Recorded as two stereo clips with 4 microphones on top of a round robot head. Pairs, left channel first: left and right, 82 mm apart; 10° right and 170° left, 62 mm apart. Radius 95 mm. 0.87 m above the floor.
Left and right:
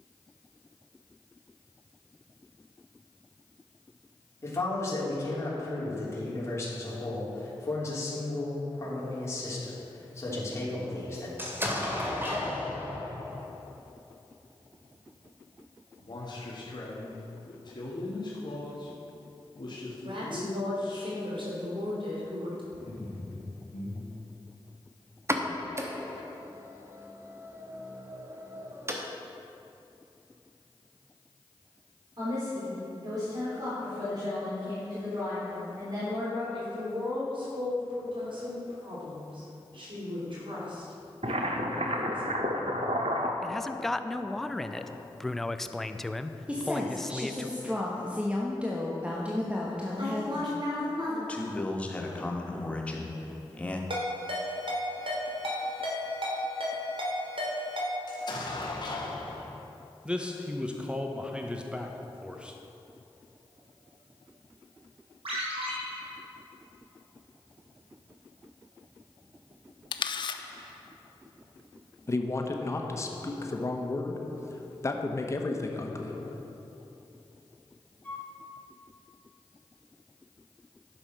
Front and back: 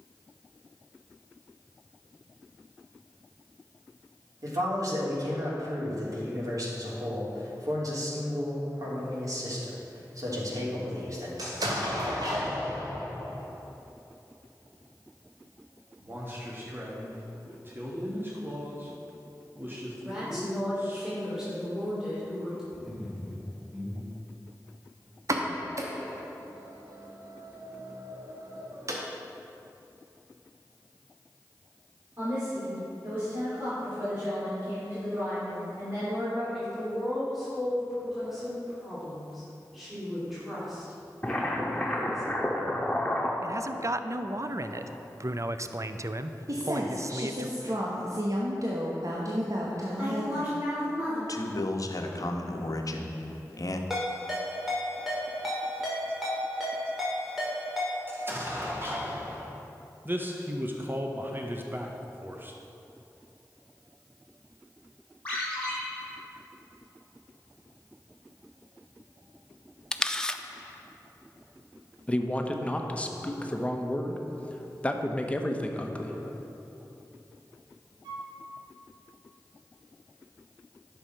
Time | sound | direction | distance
4.4 | a man speaking | 145° left | 3.5 m
11.4 | an explosion | 155° right | 1.9 m
16.0 | a man speaking | 120° left | 1.6 m
20.0 | a woman speaking | 105° right | 3.5 m
22.7 | laughter | 90° left | 3 m
25.3 | a pop | 145° right | 1.3 m
32.2 | a woman speaking | 130° right | 4 m
36.5 | a woman speaking | 100° right | 3.5 m
41.2 | boiling | 85° right | 0.7 m
43.4 | a man speaking | 175° left | 0.5 m
46.5 | a woman speaking | 165° right | 1.2 m
50.0 | a woman speaking | 120° right | 4 m
51.3 | a man speaking | 15° left | 1.2 m
53.9 | a ringtone | 100° right | 2.5 m
58.1 | an explosion | 120° left | 2 m
60.0 | a man speaking | 160° right | 1.1 m
65.2 | a ringtone | 80° right | 3 m
69.9 | a camera shutter | 70° left | 0.6 m
72.1 | a man speaking | 55° left | 1.2 m
78.0 | a flute | 160° left | 2 m